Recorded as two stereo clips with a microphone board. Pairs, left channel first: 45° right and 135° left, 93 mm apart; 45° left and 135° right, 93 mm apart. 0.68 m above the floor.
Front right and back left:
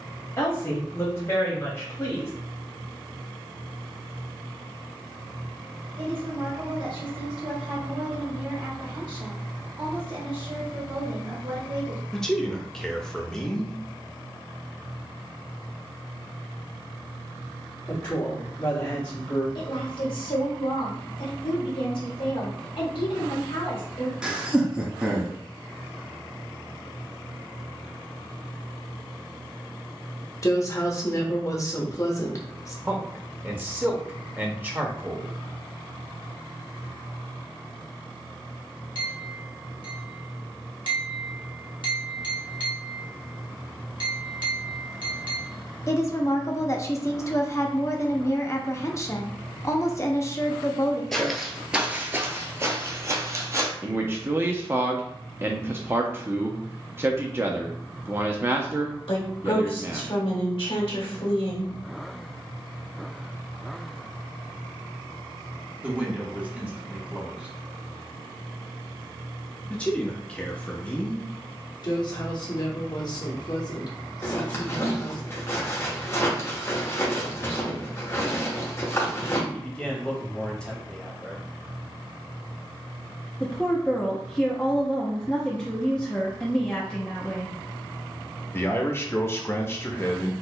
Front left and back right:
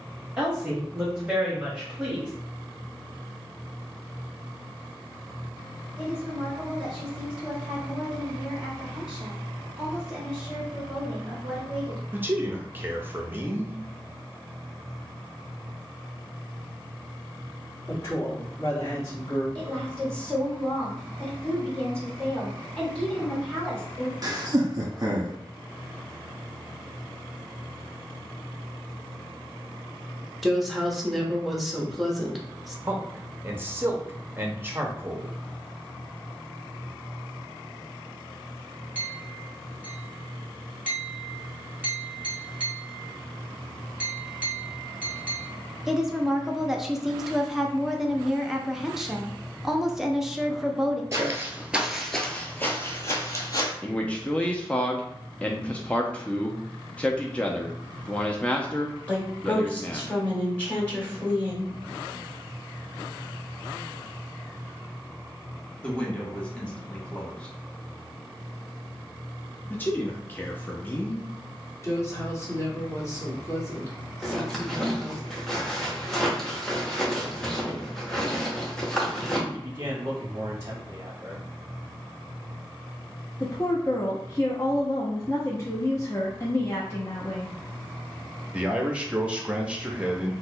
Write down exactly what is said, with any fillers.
Elsie looked very much pleased. It is remarkable that she seems to have had more than a mere apprehension, almost an assured foreboding of what awaited. But you do not care for me. A tall, rather handsome bird. It lasted so long that food began to fail, and even in my palace there... Joe's house never was so pleasant. Spunk and silk and charcoal. It is remarkable that she seems to have had more than a mere apprehension, almost an assured foreboding. In which Phileas Fogg and Passepartout accept each other, one as master, like the other as man. Ghosts from an enchanter fleeing. The window was instantly closed. But you do not care for me. Joe's house never was so pleasant. Sexy house. He began looking more intently at her. The poor girl, here all alone with nothing to amuse her, and me acting that way. The Irish girl scratched her head and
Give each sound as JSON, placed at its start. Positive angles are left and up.
{"t": 0.4, "sound": "a woman speaking", "azimuth_deg": -65, "distance_m": 1.1}
{"t": 6.0, "sound": "a woman speaking", "azimuth_deg": 145, "distance_m": 1.3}
{"t": 12.1, "sound": "a man speaking", "azimuth_deg": -120, "distance_m": 0.6}
{"t": 17.9, "sound": "a man speaking", "azimuth_deg": 0, "distance_m": 1.4}
{"t": 19.6, "sound": "a woman speaking", "azimuth_deg": -35, "distance_m": 1.7}
{"t": 24.2, "sound": "laughter", "azimuth_deg": -150, "distance_m": 0.8}
{"t": 30.4, "sound": "a woman speaking", "azimuth_deg": -50, "distance_m": 0.8}
{"t": 32.9, "sound": "a man speaking", "azimuth_deg": -175, "distance_m": 0.7}
{"t": 39.0, "sound": "a clink", "azimuth_deg": 155, "distance_m": 1.2}
{"t": 45.9, "sound": "a woman speaking", "azimuth_deg": -55, "distance_m": 0.5}
{"t": 51.1, "sound": "footsteps", "azimuth_deg": -130, "distance_m": 0.7}
{"t": 53.8, "sound": "a man speaking", "azimuth_deg": 110, "distance_m": 0.5}
{"t": 59.1, "sound": "a woman speaking", "azimuth_deg": -30, "distance_m": 1.6}
{"t": 65.8, "sound": "a woman speaking", "azimuth_deg": 95, "distance_m": 1.0}
{"t": 69.7, "sound": "a man speaking", "azimuth_deg": 10, "distance_m": 0.5}
{"t": 71.8, "sound": "a woman speaking", "azimuth_deg": -15, "distance_m": 1.2}
{"t": 74.2, "sound": "a zipper", "azimuth_deg": -35, "distance_m": 0.9}
{"t": 79.5, "sound": "a man speaking", "azimuth_deg": -120, "distance_m": 0.7}
{"t": 83.4, "sound": "a woman speaking", "azimuth_deg": 25, "distance_m": 0.6}
{"t": 88.5, "sound": "a man speaking", "azimuth_deg": -75, "distance_m": 0.6}